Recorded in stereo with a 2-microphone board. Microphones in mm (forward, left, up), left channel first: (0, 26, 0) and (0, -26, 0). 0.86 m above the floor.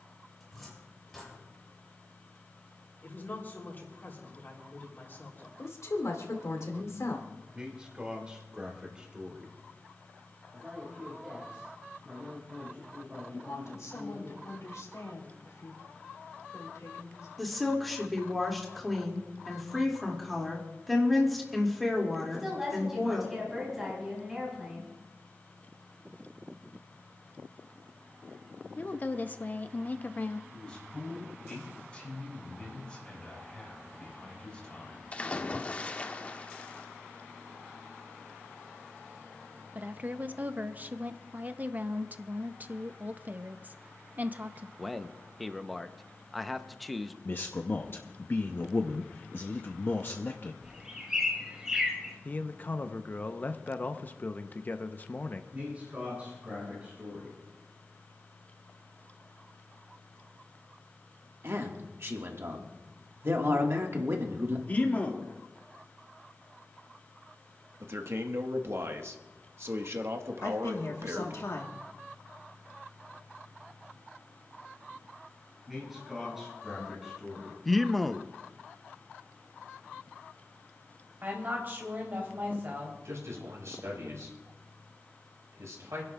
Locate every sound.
0.4 s a cupboard door: 5° left (ahead or behind), 7 m
3.0 s a woman speaking: 40° left (ahead or behind), 3 m
5.6 s a woman speaking: 75° left (ahead or behind), 3 m
7.5 s a man speaking: 20° right (ahead or behind), 3 m
10.5 s a woman speaking: 15° right (ahead or behind), 8.5 m
13.3 s a woman speaking: 85° left, 3.5 m
17.4 s a woman speaking: 5° left (ahead or behind), 2.5 m
22.2 s a woman speaking: 5° right (ahead or behind), 5 m
28.8 s a woman speaking: 35° left (ahead or behind), 0.7 m
30.5 s a man speaking: 20° left (ahead or behind), 7 m
35.1 s a splash: 25° left (ahead or behind), 0.7 m
39.8 s a woman speaking: 35° right (ahead or behind), 0.6 m
44.8 s a man speaking: centre (ahead or behind), 0.7 m
47.2 s a man speaking: 45° left (ahead or behind), 0.7 m
50.6 s a bird: 10° right (ahead or behind), 2.5 m
52.2 s a man speaking: 35° left (ahead or behind), 0.7 m
55.5 s a man speaking: 25° right (ahead or behind), 8 m
61.4 s a man speaking: 55° right (ahead or behind), 1.4 m
64.7 s a man speaking: 35° left (ahead or behind), 1.9 m
67.8 s a man speaking: 55° right (ahead or behind), 1.2 m
70.4 s a man speaking: 65° left (ahead or behind), 1.3 m
75.7 s a man speaking: centre (ahead or behind), 7 m
77.7 s a man speaking: 5° left (ahead or behind), 0.6 m
81.2 s a woman speaking: 40° right (ahead or behind), 3.5 m
83.0 s a man speaking: 65° right (ahead or behind), 5.5 m